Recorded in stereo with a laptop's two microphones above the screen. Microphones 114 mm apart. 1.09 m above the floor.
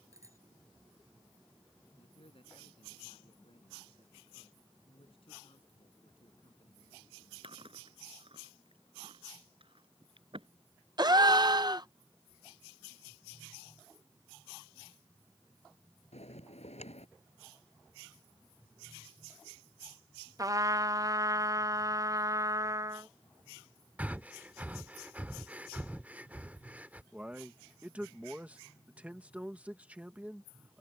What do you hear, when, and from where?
0.1 s a bicycle bell: 30° right (ahead or behind)
2.0 s a man speaking: 60° left (ahead or behind)
7.4 s chewing: 55° right (ahead or behind)
11.0 s a gasp: 40° right (ahead or behind)
16.1 s a bell: 90° left
20.4 s a trumpet: 35° right (ahead or behind)
24.0 s breathing: 15° right (ahead or behind)
27.1 s a man speaking: 10° right (ahead or behind)